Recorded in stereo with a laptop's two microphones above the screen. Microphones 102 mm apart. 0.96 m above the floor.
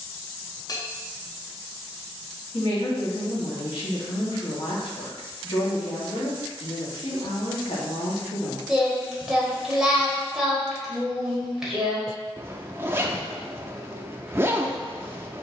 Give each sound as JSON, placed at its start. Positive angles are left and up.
{"t": 0.7, "sound": "a bell", "side_deg": 40, "distance_m": 0.7}
{"t": 2.5, "sound": "a woman speaking", "side_deg": 60, "distance_m": 1.7}
{"t": 8.7, "sound": "singing", "side_deg": -5, "distance_m": 1.4}
{"t": 12.4, "sound": "a zipper", "side_deg": -25, "distance_m": 0.5}